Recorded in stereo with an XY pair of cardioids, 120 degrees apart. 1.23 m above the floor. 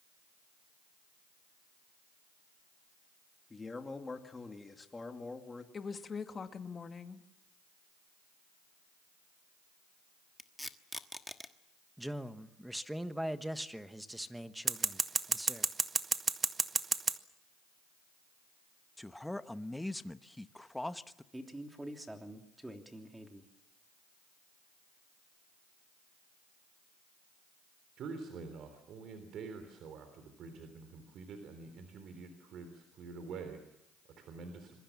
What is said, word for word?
Guillermo Marconi is far more worth. It was three o'clock in the morning. Joan, restrained by a gesture, his dismayed children, and served. To her amazement, he crossed the eighteen forty-seven to eighteen eighty. Curiously enough, only a day or so after the bridge had been completed and the intermediate cribs cleared away, a tremendous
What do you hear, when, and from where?
3.5 s a man speaking: 20° left, 2.5 m
5.7 s a woman speaking: 30° left, 2.0 m
10.4 s tape being pulled: straight ahead, 1.3 m
12.0 s a man speaking: 5° right, 1.2 m
14.7 s scissors: 25° right, 1.0 m
19.0 s a man speaking: 5° left, 1.0 m
21.3 s a man speaking: 10° right, 3.5 m
28.0 s a man speaking: 60° right, 3.5 m